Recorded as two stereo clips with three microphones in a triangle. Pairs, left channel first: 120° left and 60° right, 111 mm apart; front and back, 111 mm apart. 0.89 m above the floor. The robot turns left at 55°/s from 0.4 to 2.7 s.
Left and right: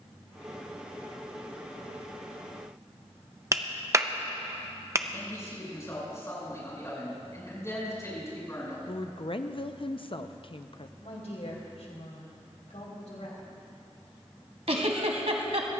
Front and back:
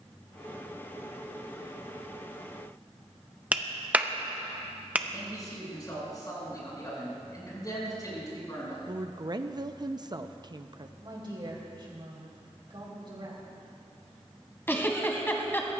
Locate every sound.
3.5 s a clap: 110° right, 0.7 m
5.1 s a man speaking: 55° left, 6.5 m
8.9 s a woman speaking: 135° left, 0.6 m
11.0 s a woman speaking: 135° left, 4 m
14.7 s a giggle: 70° right, 1.3 m